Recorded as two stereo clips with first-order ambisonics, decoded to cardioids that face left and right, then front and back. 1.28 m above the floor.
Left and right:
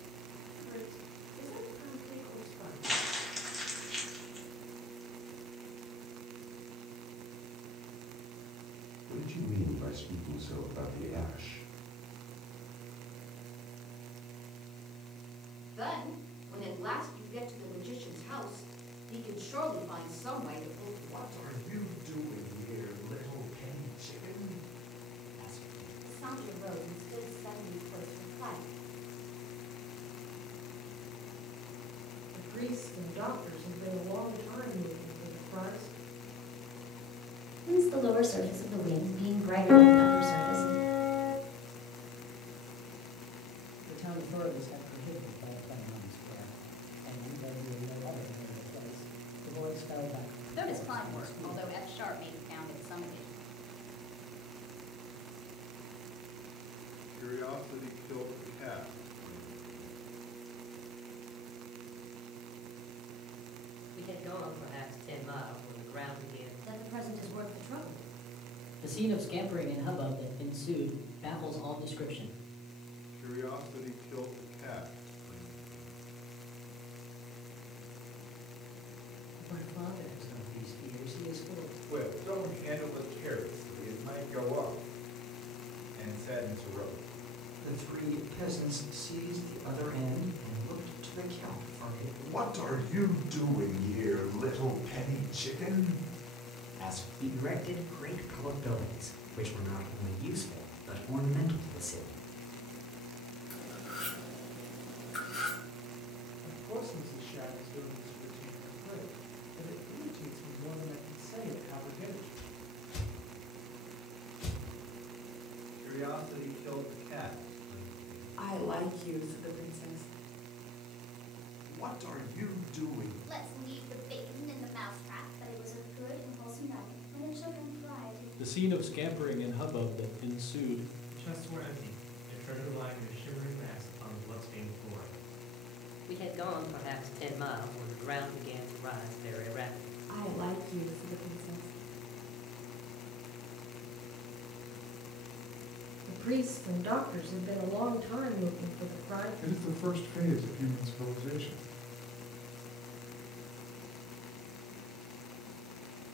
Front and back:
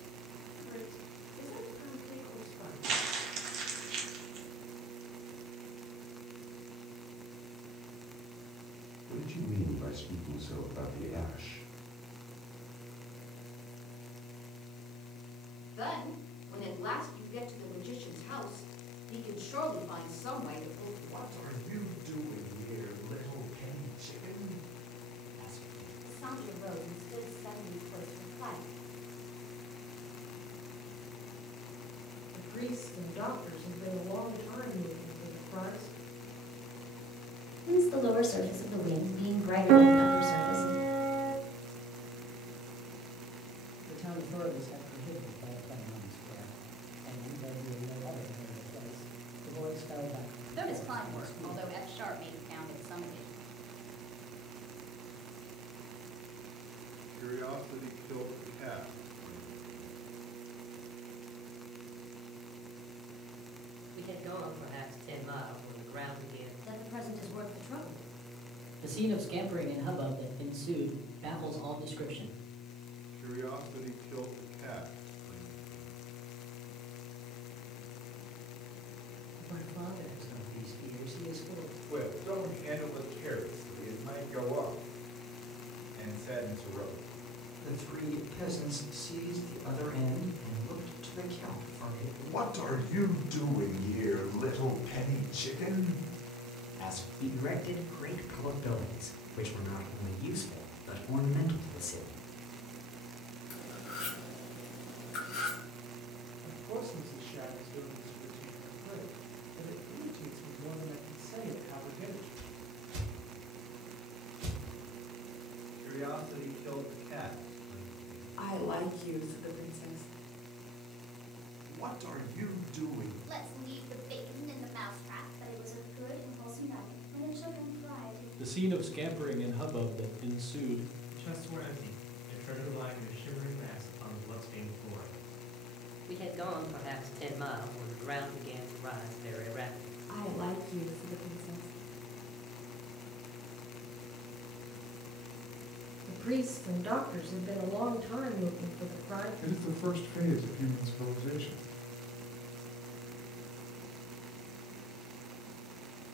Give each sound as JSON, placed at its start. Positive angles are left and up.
{"t": 0.5, "sound": "a woman speaking", "azimuth_deg": -40, "distance_m": 1.4}
{"t": 2.8, "sound": "crumpling", "azimuth_deg": -170, "distance_m": 0.6}
{"t": 9.1, "sound": "a man speaking", "azimuth_deg": -70, "distance_m": 0.9}
{"t": 15.8, "sound": "a woman speaking", "azimuth_deg": 0, "distance_m": 1.7}
{"t": 21.0, "sound": "a man speaking", "azimuth_deg": 180, "distance_m": 0.9}
{"t": 26.0, "sound": "a woman speaking", "azimuth_deg": -65, "distance_m": 1.6}
{"t": 32.3, "sound": "a woman speaking", "azimuth_deg": -70, "distance_m": 1.6}
{"t": 37.7, "sound": "a woman speaking", "azimuth_deg": -25, "distance_m": 1.4}
{"t": 39.7, "sound": "a piano", "azimuth_deg": 180, "distance_m": 0.6}
{"t": 43.9, "sound": "a man speaking", "azimuth_deg": 85, "distance_m": 0.7}
{"t": 50.6, "sound": "a woman speaking", "azimuth_deg": 125, "distance_m": 0.6}
{"t": 57.1, "sound": "a man speaking", "azimuth_deg": 145, "distance_m": 0.7}
{"t": 64.0, "sound": "a man speaking", "azimuth_deg": -175, "distance_m": 1.2}
{"t": 66.7, "sound": "a woman speaking", "azimuth_deg": -60, "distance_m": 0.8}
{"t": 68.8, "sound": "a man speaking", "azimuth_deg": 155, "distance_m": 1.2}
{"t": 73.1, "sound": "a man speaking", "azimuth_deg": 135, "distance_m": 0.6}
{"t": 79.4, "sound": "a man speaking", "azimuth_deg": 145, "distance_m": 1.2}
{"t": 81.9, "sound": "a man speaking", "azimuth_deg": -65, "distance_m": 2.0}
{"t": 87.6, "sound": "a man speaking", "azimuth_deg": -80, "distance_m": 1.3}
{"t": 92.2, "sound": "a man speaking", "azimuth_deg": 5, "distance_m": 1.0}
{"t": 97.2, "sound": "a man speaking", "azimuth_deg": 5, "distance_m": 0.8}
{"t": 103.5, "sound": "cutlery clinking", "azimuth_deg": 15, "distance_m": 1.1}
{"t": 106.4, "sound": "a woman speaking", "azimuth_deg": 175, "distance_m": 1.5}
{"t": 112.4, "sound": "a whoosh", "azimuth_deg": 155, "distance_m": 1.0}
{"t": 115.8, "sound": "a man speaking", "azimuth_deg": -125, "distance_m": 1.1}
{"t": 118.4, "sound": "a woman speaking", "azimuth_deg": 15, "distance_m": 0.8}
{"t": 121.7, "sound": "a man speaking", "azimuth_deg": 145, "distance_m": 0.7}
{"t": 123.2, "sound": "a woman speaking", "azimuth_deg": -160, "distance_m": 1.0}
{"t": 125.4, "sound": "a woman speaking", "azimuth_deg": 140, "distance_m": 1.4}
{"t": 128.4, "sound": "a man speaking", "azimuth_deg": 100, "distance_m": 0.5}
{"t": 131.1, "sound": "a man speaking", "azimuth_deg": -25, "distance_m": 1.7}
{"t": 136.1, "sound": "a man speaking", "azimuth_deg": 90, "distance_m": 0.6}
{"t": 140.1, "sound": "a woman speaking", "azimuth_deg": -100, "distance_m": 0.6}
{"t": 146.1, "sound": "a woman speaking", "azimuth_deg": -105, "distance_m": 0.7}
{"t": 149.4, "sound": "a man speaking", "azimuth_deg": 25, "distance_m": 0.8}